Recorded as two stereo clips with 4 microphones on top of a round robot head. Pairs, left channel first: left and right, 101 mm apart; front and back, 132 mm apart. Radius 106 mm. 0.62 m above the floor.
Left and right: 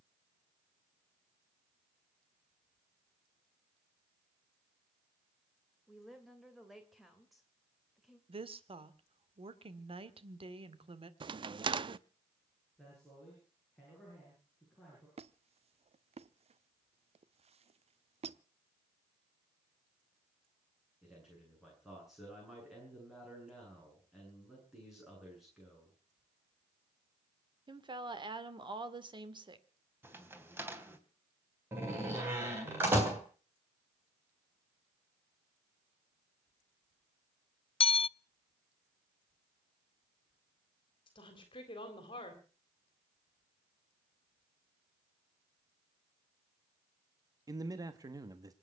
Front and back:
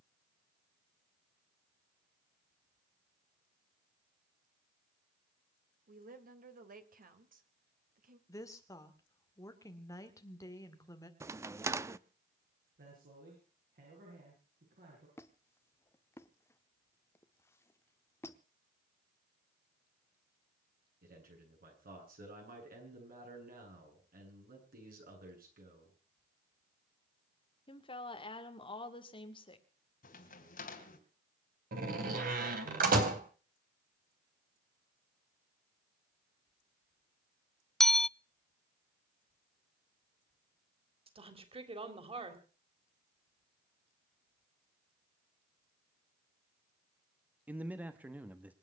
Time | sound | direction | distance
5.9 | a woman speaking | straight behind | 2.5 m
8.3 | a woman speaking | 65° right | 1.9 m
11.2 | a crack | 115° right | 0.7 m
12.8 | a man speaking | 175° left | 10 m
15.2 | a squeak | 70° right | 0.8 m
21.0 | a man speaking | 175° right | 9.5 m
27.7 | a woman speaking | 50° right | 2 m
30.0 | a crack | 20° right | 3 m
31.7 | a door slam | 165° right | 3.5 m
37.8 | a bell | 90° left | 0.5 m
41.1 | a woman speaking | 135° left | 3.5 m
47.5 | a man speaking | 105° right | 1.3 m